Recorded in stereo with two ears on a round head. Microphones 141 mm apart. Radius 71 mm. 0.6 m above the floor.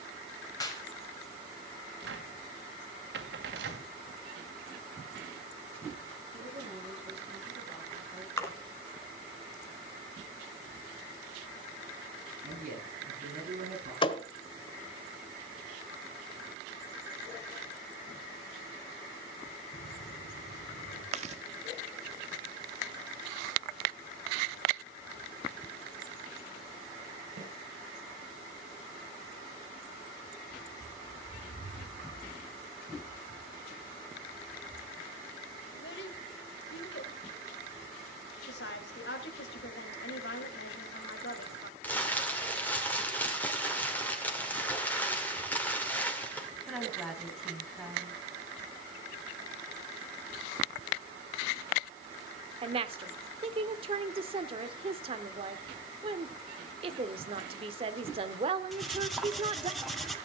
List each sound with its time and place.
0.6 s a clap: 25° left (ahead or behind), 2.5 m
2.0 s a cupboard door: 75° right (ahead or behind), 2.5 m
6.3 s a woman speaking: 40° right (ahead or behind), 8.5 m
8.4 s a splash: 20° left (ahead or behind), 1.2 m
12.4 s a man speaking: 55° right (ahead or behind), 9 m
14.0 s a thud: 30° left (ahead or behind), 1.2 m
19.7 s a microwave: 70° left (ahead or behind), 4.5 m
21.1 s chewing: 45° right (ahead or behind), 0.8 m
27.4 s a snare drum: 55° right (ahead or behind), 6.5 m
30.7 s a bird: 65° right (ahead or behind), 4 m
35.7 s a child speaking: 70° left (ahead or behind), 2 m
38.5 s a woman speaking: 75° left (ahead or behind), 2.5 m
41.8 s crumpling: 10° left (ahead or behind), 2 m
46.7 s a woman speaking: centre (ahead or behind), 3.5 m
52.6 s a woman speaking: 35° right (ahead or behind), 1.3 m
58.7 s cutlery clinking: centre (ahead or behind), 1.6 m